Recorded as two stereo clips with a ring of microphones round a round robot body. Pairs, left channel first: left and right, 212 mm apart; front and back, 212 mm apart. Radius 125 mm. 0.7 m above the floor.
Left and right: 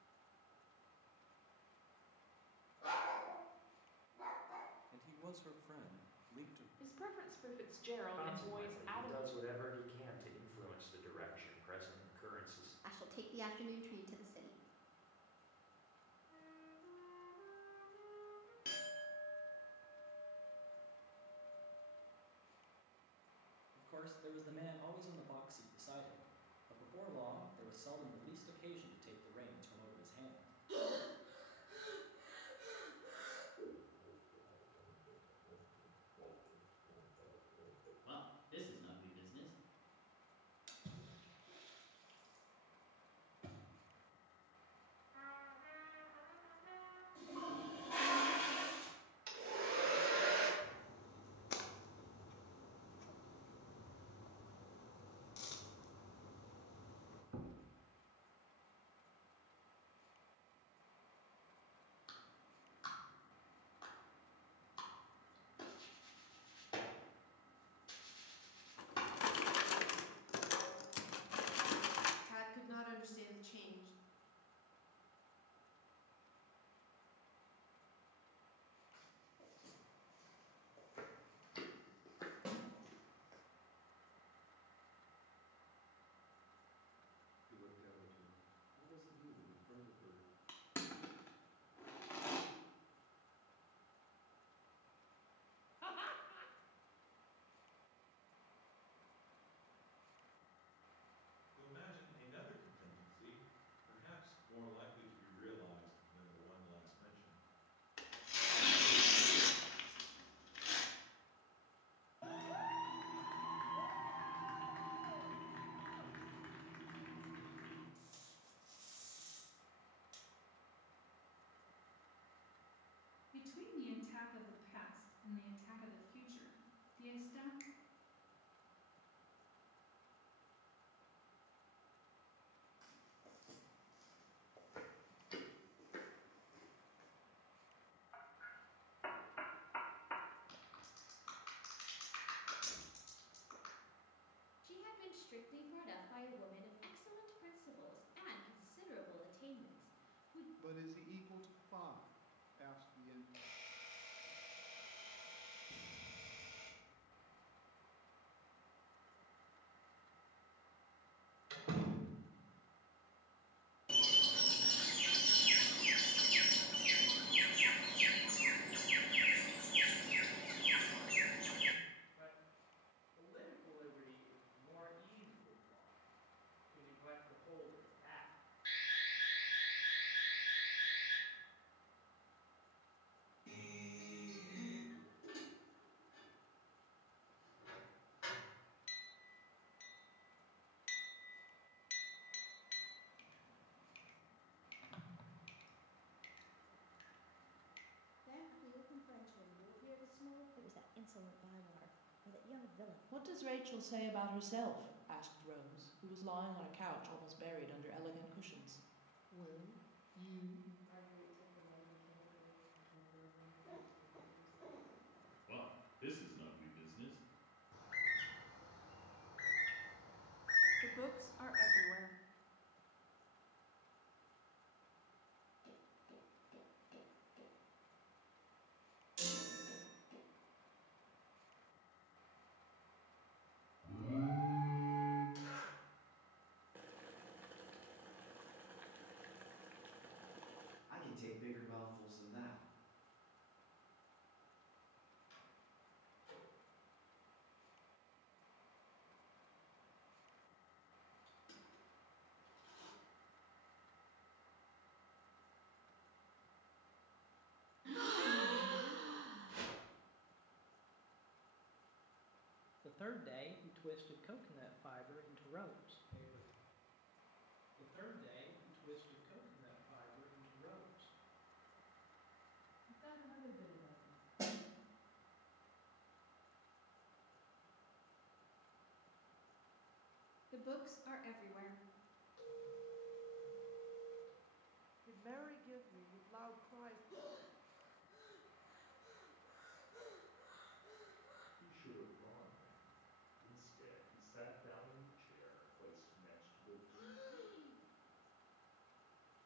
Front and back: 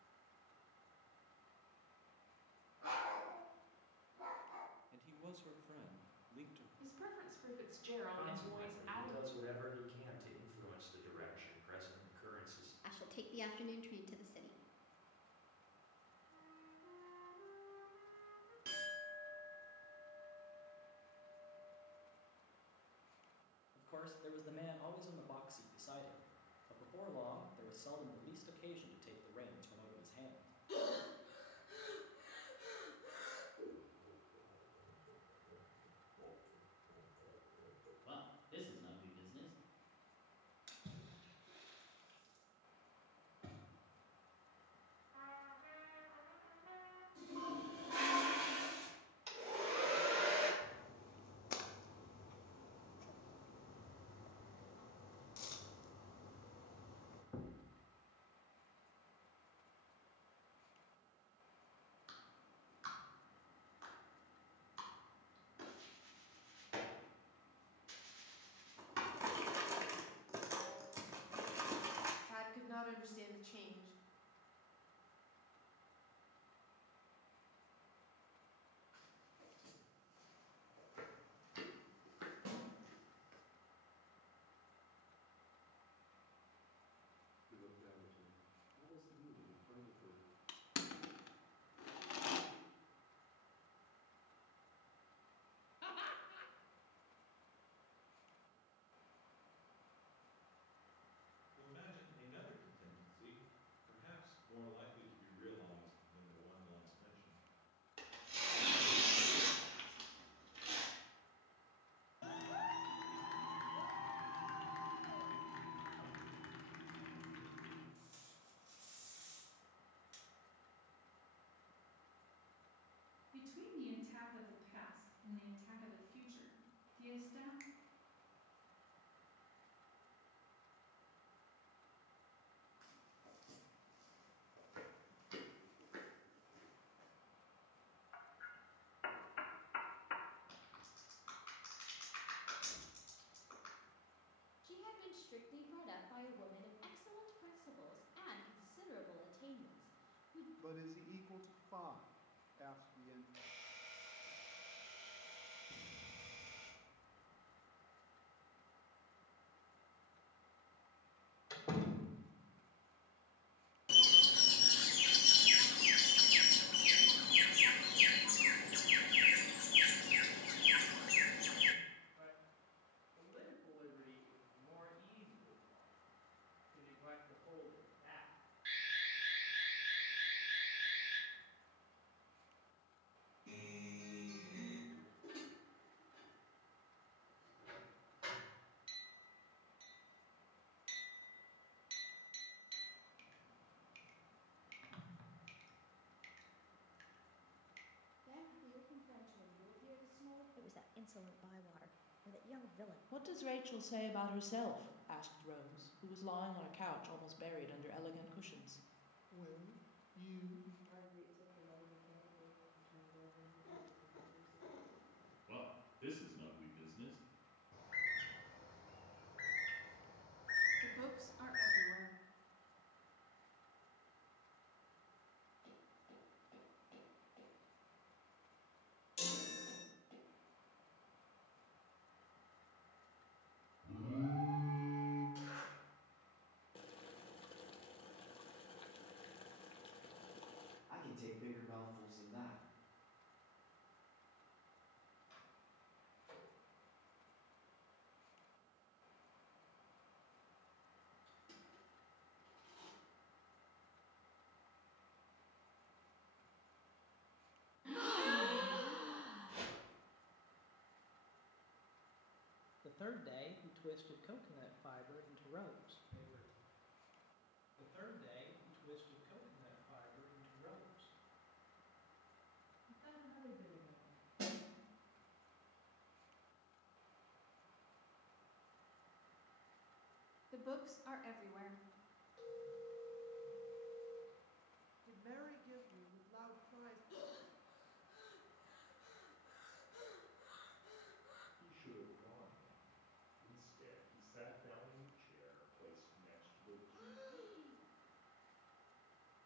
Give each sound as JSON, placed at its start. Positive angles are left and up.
{"t": 2.8, "sound": "a dog barking", "azimuth_deg": 155, "distance_m": 3.5}
{"t": 4.9, "sound": "a man speaking", "azimuth_deg": -155, "distance_m": 0.8}
{"t": 6.8, "sound": "a woman speaking", "azimuth_deg": 175, "distance_m": 1.7}
{"t": 8.2, "sound": "a man speaking", "azimuth_deg": 170, "distance_m": 2.0}
{"t": 12.8, "sound": "a woman speaking", "azimuth_deg": -20, "distance_m": 1.0}
{"t": 16.3, "sound": "a flute", "azimuth_deg": 175, "distance_m": 1.9}
{"t": 18.6, "sound": "a clink", "azimuth_deg": 135, "distance_m": 1.0}
{"t": 23.8, "sound": "a man speaking", "azimuth_deg": -45, "distance_m": 1.3}
{"t": 30.7, "sound": "breathing", "azimuth_deg": -45, "distance_m": 1.2}
{"t": 33.6, "sound": "scissors", "azimuth_deg": 160, "distance_m": 2.5}
{"t": 38.0, "sound": "a man speaking", "azimuth_deg": 70, "distance_m": 3.0}
{"t": 40.7, "sound": "a splash", "azimuth_deg": -140, "distance_m": 2.0}
{"t": 45.1, "sound": "a trumpet", "azimuth_deg": -125, "distance_m": 2.5}
{"t": 47.1, "sound": "a toilet flushing", "azimuth_deg": 170, "distance_m": 3.5}
{"t": 49.3, "sound": "a hair dryer", "azimuth_deg": -125, "distance_m": 1.9}
{"t": 50.6, "sound": "a splash", "azimuth_deg": 50, "distance_m": 0.6}
{"t": 57.3, "sound": "a thud", "azimuth_deg": -70, "distance_m": 0.9}
{"t": 62.1, "sound": "a clap", "azimuth_deg": 155, "distance_m": 1.9}
{"t": 68.8, "sound": "a drawer", "azimuth_deg": 100, "distance_m": 0.5}
{"t": 72.2, "sound": "a woman speaking", "azimuth_deg": 85, "distance_m": 1.3}
{"t": 78.9, "sound": "footsteps", "azimuth_deg": 145, "distance_m": 4.0}
{"t": 82.5, "sound": "a snare drum", "azimuth_deg": -175, "distance_m": 2.5}
{"t": 87.5, "sound": "a man speaking", "azimuth_deg": 110, "distance_m": 3.5}
{"t": 90.5, "sound": "crushing", "azimuth_deg": 10, "distance_m": 0.7}
{"t": 95.8, "sound": "laughter", "azimuth_deg": 15, "distance_m": 1.0}
{"t": 101.6, "sound": "a man speaking", "azimuth_deg": 55, "distance_m": 1.5}
{"t": 108.0, "sound": "tearing paper", "azimuth_deg": 115, "distance_m": 0.8}
{"t": 112.2, "sound": "a clap", "azimuth_deg": 10, "distance_m": 0.9}
{"t": 118.0, "sound": "tape being pulled", "azimuth_deg": -160, "distance_m": 2.0}
{"t": 123.3, "sound": "a woman speaking", "azimuth_deg": 130, "distance_m": 1.8}
{"t": 127.6, "sound": "a finger snap", "azimuth_deg": 150, "distance_m": 0.9}
{"t": 132.8, "sound": "footsteps", "azimuth_deg": -160, "distance_m": 2.0}
{"t": 138.1, "sound": "hammering", "azimuth_deg": 10, "distance_m": 0.8}
{"t": 140.5, "sound": "a crack", "azimuth_deg": 80, "distance_m": 4.0}
{"t": 142.7, "sound": "a thud", "azimuth_deg": 140, "distance_m": 4.0}
{"t": 144.6, "sound": "a woman speaking", "azimuth_deg": 65, "distance_m": 1.2}
{"t": 150.6, "sound": "a man speaking", "azimuth_deg": -105, "distance_m": 0.8}
{"t": 153.3, "sound": "a camera shutter", "azimuth_deg": 140, "distance_m": 1.8}
{"t": 155.7, "sound": "an explosion", "azimuth_deg": 45, "distance_m": 0.9}
{"t": 161.5, "sound": "a door slam", "azimuth_deg": -70, "distance_m": 1.8}
{"t": 163.9, "sound": "a bird", "azimuth_deg": 5, "distance_m": 0.6}
{"t": 172.2, "sound": "a man speaking", "azimuth_deg": 120, "distance_m": 3.0}
{"t": 178.7, "sound": "an alarm", "azimuth_deg": 160, "distance_m": 3.0}
{"t": 183.5, "sound": "a guitar", "azimuth_deg": 135, "distance_m": 4.0}
{"t": 184.9, "sound": "dishes clattering", "azimuth_deg": 110, "distance_m": 3.5}
{"t": 188.9, "sound": "a clink", "azimuth_deg": 115, "distance_m": 1.2}
{"t": 193.2, "sound": "dripping", "azimuth_deg": 155, "distance_m": 0.9}
{"t": 198.3, "sound": "a woman speaking", "azimuth_deg": 125, "distance_m": 0.8}
{"t": 200.6, "sound": "a woman speaking", "azimuth_deg": -90, "distance_m": 0.5}
{"t": 203.1, "sound": "a woman speaking", "azimuth_deg": -45, "distance_m": 0.8}
{"t": 209.3, "sound": "a man speaking", "azimuth_deg": 30, "distance_m": 0.7}
{"t": 210.8, "sound": "a woman speaking", "azimuth_deg": 115, "distance_m": 3.0}
{"t": 213.7, "sound": "a cat meowing", "azimuth_deg": 5, "distance_m": 0.5}
{"t": 215.5, "sound": "a man speaking", "azimuth_deg": 130, "distance_m": 2.5}
{"t": 217.7, "sound": "a bird", "azimuth_deg": 55, "distance_m": 0.7}
{"t": 220.8, "sound": "a woman speaking", "azimuth_deg": 170, "distance_m": 1.0}
{"t": 225.6, "sound": "tapping", "azimuth_deg": 80, "distance_m": 4.0}
{"t": 229.2, "sound": "a chime", "azimuth_deg": -60, "distance_m": 1.1}
{"t": 233.8, "sound": "an alarm", "azimuth_deg": 170, "distance_m": 3.0}
{"t": 235.3, "sound": "a zipper", "azimuth_deg": 100, "distance_m": 3.0}
{"t": 236.8, "sound": "boiling", "azimuth_deg": -20, "distance_m": 0.7}
{"t": 240.9, "sound": "a man speaking", "azimuth_deg": 105, "distance_m": 2.5}
{"t": 245.3, "sound": "a microwave", "azimuth_deg": 95, "distance_m": 3.5}
{"t": 251.3, "sound": "crushing", "azimuth_deg": 115, "distance_m": 3.5}
{"t": 257.9, "sound": "a gasp", "azimuth_deg": -95, "distance_m": 0.8}
{"t": 259.5, "sound": "a whoosh", "azimuth_deg": -120, "distance_m": 1.7}
{"t": 262.8, "sound": "a man speaking", "azimuth_deg": 20, "distance_m": 0.6}
{"t": 266.1, "sound": "tearing paper", "azimuth_deg": 140, "distance_m": 0.8}
{"t": 267.8, "sound": "a man speaking", "azimuth_deg": -125, "distance_m": 3.0}
{"t": 272.9, "sound": "a woman speaking", "azimuth_deg": 165, "distance_m": 3.5}
{"t": 274.4, "sound": "a snare drum", "azimuth_deg": -165, "distance_m": 1.3}
{"t": 280.5, "sound": "a woman speaking", "azimuth_deg": 90, "distance_m": 1.2}
{"t": 282.4, "sound": "a phone ringing", "azimuth_deg": 90, "distance_m": 2.5}
{"t": 285.1, "sound": "a woman speaking", "azimuth_deg": -170, "distance_m": 0.8}
{"t": 287.1, "sound": "breathing", "azimuth_deg": 15, "distance_m": 0.7}
{"t": 291.6, "sound": "a man speaking", "azimuth_deg": 130, "distance_m": 2.5}
{"t": 296.9, "sound": "breathing", "azimuth_deg": 90, "distance_m": 0.5}